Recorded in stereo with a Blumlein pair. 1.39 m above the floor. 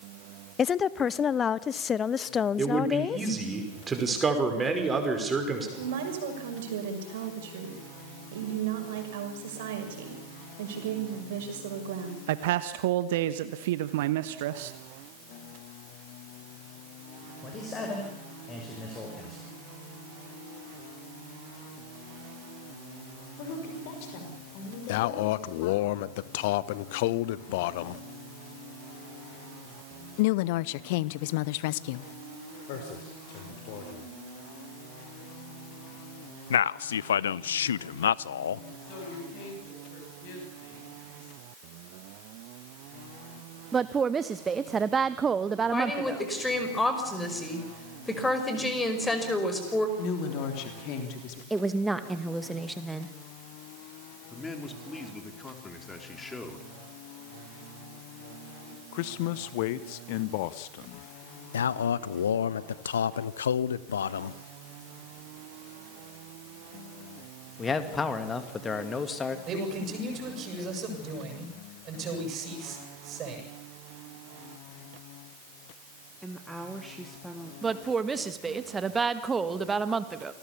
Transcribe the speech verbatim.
Isn't a person allowed to sit on the stones nowadays? It would be easy to discover many other circumstances. You might as well come to it and tell the truth. You do not like our society, and you gave him a vicious little ground. I passed whole days at the feet of my mistress. Twenty-seven, answered Miss Olkins. Well, who can fetch them? Thou art warm at the top and cold at bottom. Newland Archer came to his mother's rescue. Persis turned toward him. Now, see if I don't shoot him, that's all. But poor Missus Bates had a bad cold about a month ago. Fighting with extreme obstinacy, the Carthaginian center was for... Newland Archer came to his... It was not an hallucination then. The man was pleased with the confidence that she showed. Christmas waits in Boston. Thou art warm at the top and cold at bottom. We have power enough, but there are no start... They will continue to accuse us of doing until we cease saying. An hour she spent on... But poor Missus Bates had a bad cold about a month ago.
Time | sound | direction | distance
0.6 | a woman speaking | 25° left | 0.7 m
2.6 | a man speaking | 15° right | 5.5 m
5.8 | a woman speaking | 55° right | 6 m
12.3 | a man speaking | 55° right | 1.1 m
17.4 | a man speaking | 25° left | 5.5 m
23.4 | a woman speaking | 45° left | 6 m
24.9 | a man speaking | 50° left | 1.0 m
30.2 | a woman speaking | 50° left | 0.7 m
32.7 | a man speaking | 45° left | 4 m
36.5 | a man speaking | 65° left | 0.6 m
38.8 | a woman speaking | 45° left | 8 m
43.7 | a woman speaking | 15° right | 0.8 m
45.7 | a woman speaking | 10° left | 5.5 m
50.0 | a woman speaking | 40° left | 3.5 m
51.5 | a woman speaking | 5° right | 2 m
54.3 | a man speaking | 15° left | 3.5 m
58.9 | a man speaking | 45° left | 1.1 m
61.5 | a man speaking | 65° left | 0.7 m
67.6 | a man speaking | 20° left | 2.5 m
69.5 | a man speaking | 30° right | 7.5 m
76.2 | a woman speaking | straight ahead | 2.0 m
77.6 | a woman speaking | 15° right | 1.8 m